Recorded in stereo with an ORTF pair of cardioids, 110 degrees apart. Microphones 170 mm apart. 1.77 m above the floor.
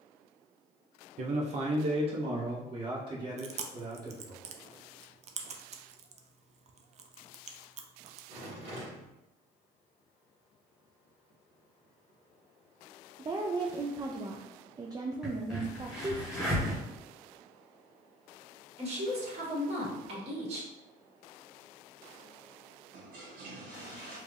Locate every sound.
1.2 s a man speaking: 45° right, 0.8 m; by 4.4 s 25° right, 2.5 m
3.4 s chewing: 40° right, 0.6 m
8.3 s a rattle: 45° right, 1.9 m
13.2 s a woman speaking: 25° right, 0.5 m
15.2 s a crack: 5° right, 1.6 m
18.8 s a woman speaking: 40° right, 2 m
22.9 s a toilet flushing: 60° right, 1.5 m